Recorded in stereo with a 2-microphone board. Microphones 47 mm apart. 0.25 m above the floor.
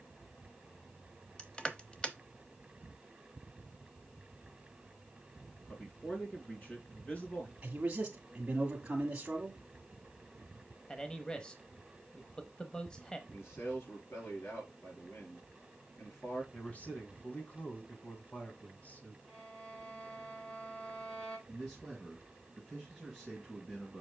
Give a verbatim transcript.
But before they could reach it, Invisible had he resisted and been overcome in the struggle? At any risk, we put the boat's head. And the sails were bellied out by the wind. And afar, they were sitting fully clothed before the fireplace. In this weather, the fishes are said to have been above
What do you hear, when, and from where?
1.4 s crushing: 20° left (ahead or behind), 0.8 m
5.7 s a man speaking: 35° left (ahead or behind), 3.5 m
7.6 s a man speaking: 20° right (ahead or behind), 2.0 m
10.9 s a man speaking: 20° left (ahead or behind), 0.9 m
13.3 s a man speaking: 65° left (ahead or behind), 5 m
16.5 s a man speaking: 35° left (ahead or behind), 2 m
19.3 s a violin: 15° left (ahead or behind), 3.5 m
21.5 s a man speaking: 20° left (ahead or behind), 2.5 m